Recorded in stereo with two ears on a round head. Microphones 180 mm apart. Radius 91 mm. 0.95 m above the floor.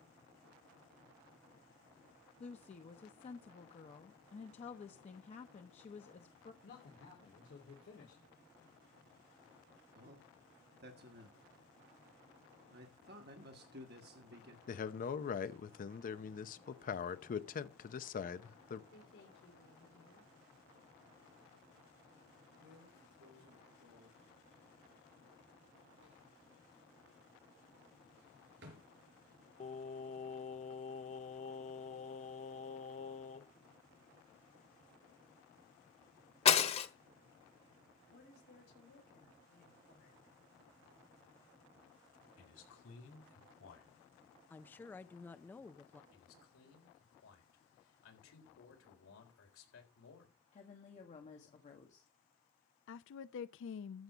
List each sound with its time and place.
2.4 s a woman speaking: 30° left (ahead or behind), 0.7 m
6.6 s a man speaking: 65° left (ahead or behind), 3 m
9.9 s a man speaking: 50° right (ahead or behind), 1.1 m
14.7 s a man speaking: 45° left (ahead or behind), 0.8 m
18.9 s a woman speaking: 60° left (ahead or behind), 3 m
22.6 s a drawer: 65° right (ahead or behind), 4 m
29.6 s singing: 35° left (ahead or behind), 0.6 m
36.5 s breaking glass: 30° left (ahead or behind), 1.2 m
38.1 s a woman speaking: 60° left (ahead or behind), 7 m
42.4 s a man speaking: 80° left, 7 m
44.5 s a woman speaking: 10° left (ahead or behind), 0.6 m
46.1 s a man speaking: 80° left, 4 m
50.5 s a woman speaking: 35° left (ahead or behind), 1.7 m
52.9 s a woman speaking: 65° left (ahead or behind), 0.5 m